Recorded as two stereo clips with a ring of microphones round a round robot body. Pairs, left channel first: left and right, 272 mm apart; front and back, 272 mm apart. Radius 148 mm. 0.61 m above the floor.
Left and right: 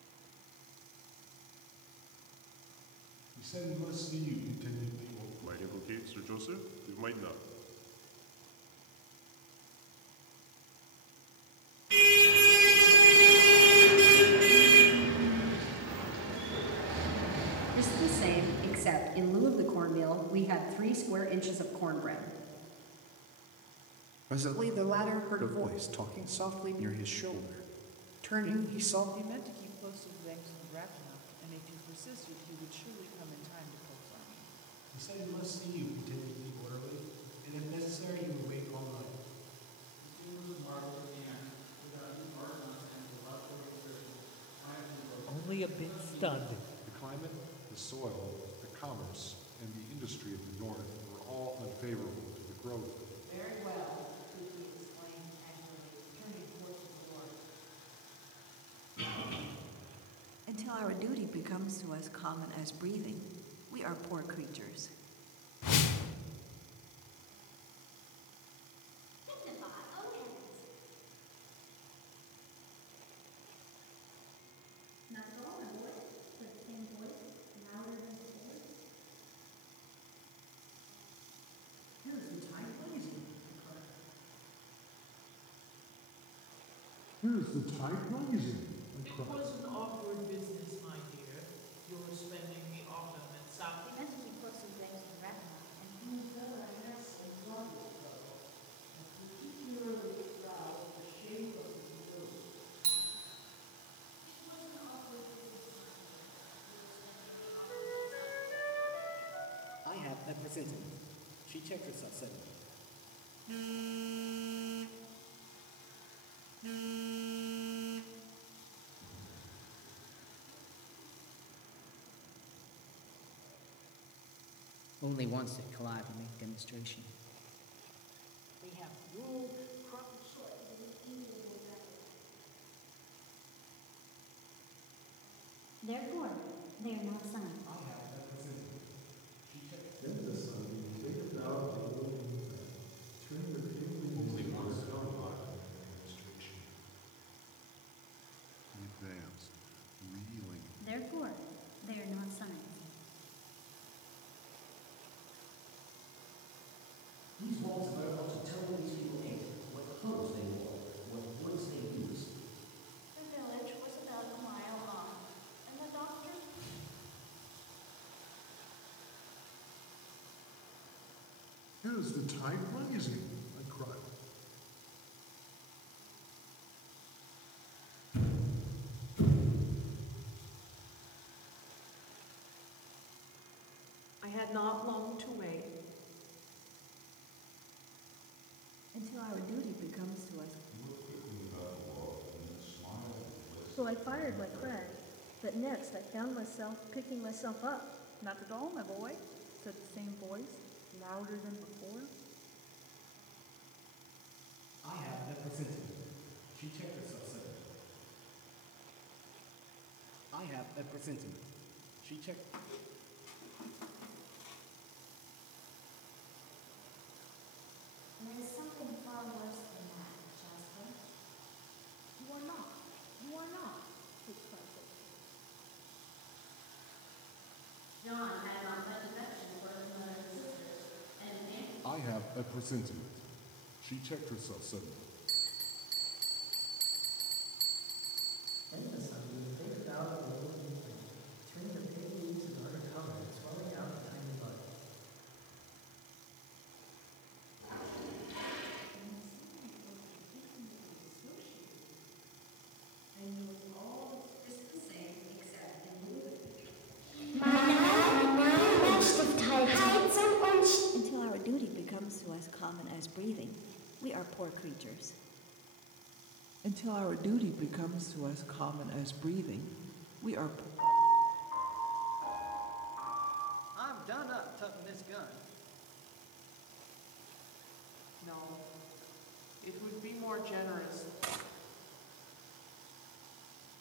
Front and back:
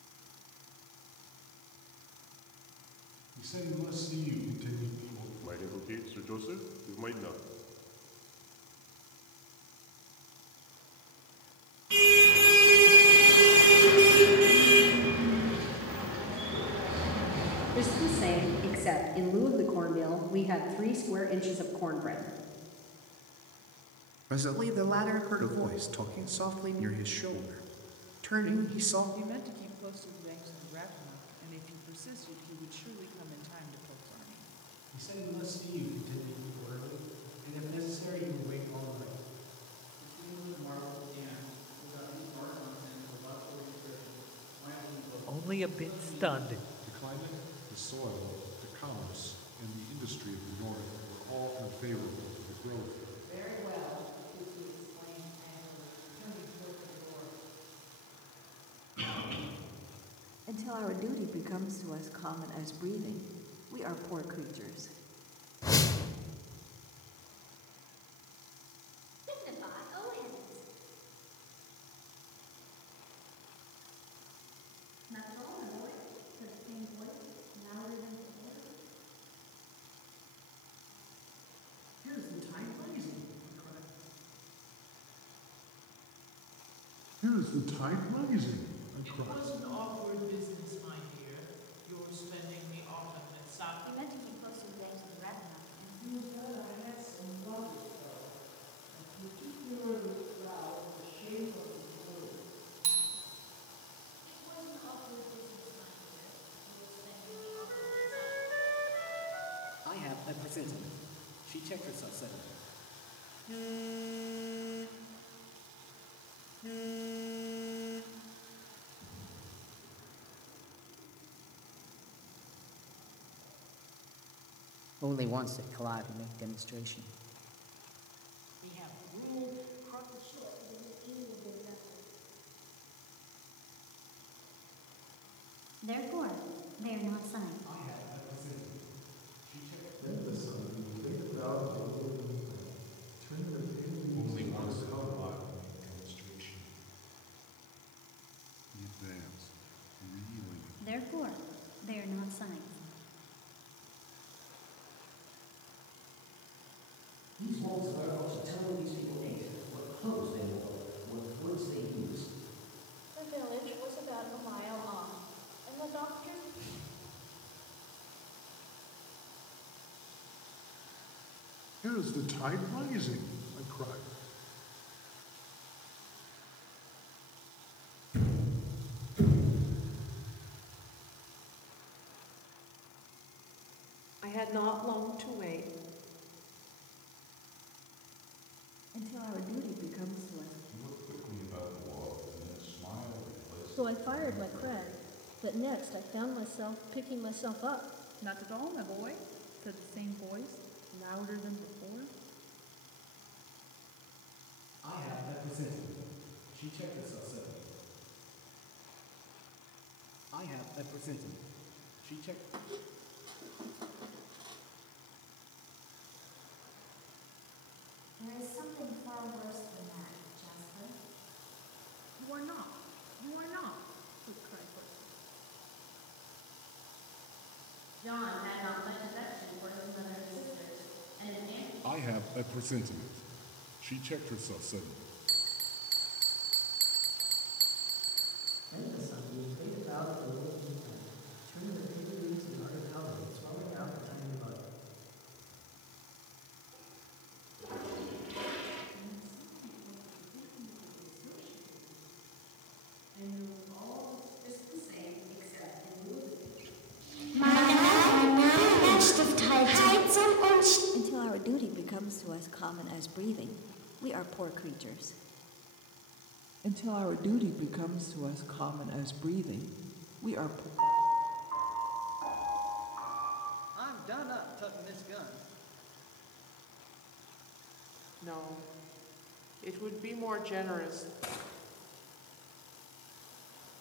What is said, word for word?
He said he must see you, continued Paul. Might implicate Sir Joseph? We might not. It's the same, except in lieu of the cornmeal, we had three square inches of cornbread. Presently the latter heard a voice talking softly near his shoulder. Turning, he saw... He meant to keep close to the banks of the Rappahannock, and if he persisted, he would surely come in time to Pope's army. He said he must see you, continued he orderly, and if necessary, he would wait all night. The king would marvel again, without any margin and the left or the only a bit stunned. The climate, the soil, the commerce, and the industry of the north were all unfavorable to the growth. Very well, Suki explained angrily, turning towards the door. Until our duty becomes to us common as breathing, we are poor creatures. Here is the tide rising, I cried. It wasn't awkward business, my dear. You were spending the autumn at South. You meant to keep close to the banks of the Rappahannock. You were a handsome lovely fellow, and particularly proud of the shape of the blue. It wasn't awkward business, my dear. You were spending the autumn at South. I have a presentiment. She checked herself suddenly. Only once did Clive make demonstration. We have ruled crop short of the England. Therefore, they are not sunny. I have that facility. Then the sun will take it out of the open, turn the pale only once in a while demonstration. He advanced, reeling. Therefore, they are not sunny. These walls of our house are telling these people ain't what clothes they wore, what words they use. The village was about a mile off, and the doctor... Here is the tide rising, I cried. I had not long to wait. Until our duty becomes to us. So I fired like Craig, but next I found myself picking myself up. Not at all, my boy, said the same voice, louder than before. I have that presentiment. She checked herself suddenly. I have a presentiment. She checked. There is something far worse than that, Jasper. You are not. You are not, Luke cried. John had not much affection for his mother and sisters, and Mary. I have a presentiment. She checked herself suddenly. Then the sun will take about the old movement, turning the pale leaves in dark color and swelling out the tiny bud. To us common as breathing, we are poor creatures. Until our duty becomes to us common as breathing, we are poor. I'm done up tucking this gun. No, it would be more generous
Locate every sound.
3.4 s a man speaking: 165° right, 4.5 m; by 5.3 s straight behind, 3.5 m
5.4 s a man speaking: 85° right, 1.2 m
11.9 s a car horn: 145° right, 3 m
17.8 s a woman speaking: 90° right, 1.1 m
24.3 s a man speaking: 150° right, 0.9 m
29.1 s a woman speaking: 140° right, 1.0 m
34.9 s a man speaking: 130° right, 3 m
40.0 s a man speaking: 130° left, 7 m
45.3 s a man speaking: 95° left, 0.5 m
46.9 s a man speaking: straight behind, 1.6 m
53.3 s a woman speaking: 125° right, 3.5 m
59.0 s a cough: 150° left, 7 m
60.5 s a woman speaking: 100° right, 1.0 m
65.6 s a whoosh: 80° left, 0.6 m
69.3 s a woman speaking: 125° left, 3.5 m
75.1 s a woman speaking: 160° right, 6.5 m
82.0 s a man speaking: 140° left, 5 m
87.2 s a man speaking: 160° left, 1.0 m
89.0 s a woman speaking: 175° right, 2 m
93.8 s a woman speaking: 150° right, 2 m
96.0 s a woman speaking: 110° left, 5 m
102.8 s a bicycle bell: 150° right, 3 m
104.2 s a woman speaking: 135° left, 3 m
107.3 s a flute: 135° left, 1.5 m
109.8 s a man speaking: 40° left, 1.6 m
113.5 s a phone buzzing: 80° right, 0.9 m
119.0 s a splash: 135° left, 4 m
125.0 s a man speaking: 110° left, 0.6 m
128.6 s a man speaking: 175° left, 1.8 m
130.1 s a woman speaking: 120° left, 7 m
135.8 s a woman speaking: 160° left, 1.4 m
137.7 s a man speaking: 170° right, 4 m
140.0 s a man speaking: 160° right, 6 m
144.1 s a man speaking: 120° left, 4 m
148.7 s a man speaking: straight ahead, 0.9 m
150.8 s a woman speaking: 55° left, 1.3 m
157.4 s a man speaking: 160° right, 5.5 m
163.2 s a woman speaking: 110° left, 3.5 m
166.5 s a whoosh: 120° left, 6 m
171.8 s a man speaking: 85° left, 1.9 m
178.1 s a thud: 130° left, 3 m
184.2 s a woman speaking: 55° left, 1.6 m
188.9 s a woman speaking: 80° right, 1.3 m
190.7 s a man speaking: 110° left, 4 m
193.8 s a woman speaking: 150° left, 0.8 m
198.2 s a woman speaking: 165° right, 0.9 m
204.8 s a man speaking: 170° left, 7 m
210.3 s a man speaking: 45° right, 0.9 m
212.5 s a squeak: 105° left, 0.8 m
218.2 s a woman speaking: 160° right, 5.5 m
222.2 s a woman speaking: 160° left, 0.9 m
228.0 s a woman speaking: 140° left, 3 m
231.8 s a man speaking: 150° left, 0.7 m
235.3 s a bell: 165° right, 1.1 m
238.7 s a man speaking: 145° right, 4 m
245.3 s a toilet flushing: 115° left, 4 m
248.9 s a woman speaking: 165° right, 7 m
254.4 s a woman speaking: 140° right, 6.5 m
256.4 s a cupboard door: 175° left, 1.4 m
260.9 s a woman speaking: 50° left, 0.8 m
266.6 s a woman speaking: 130° right, 0.6 m
270.8 s a piano: 150° left, 5 m
273.8 s a man speaking: 130° right, 1.0 m
278.2 s a woman speaking: 95° left, 1.7 m
281.2 s crushing: 80° right, 1.1 m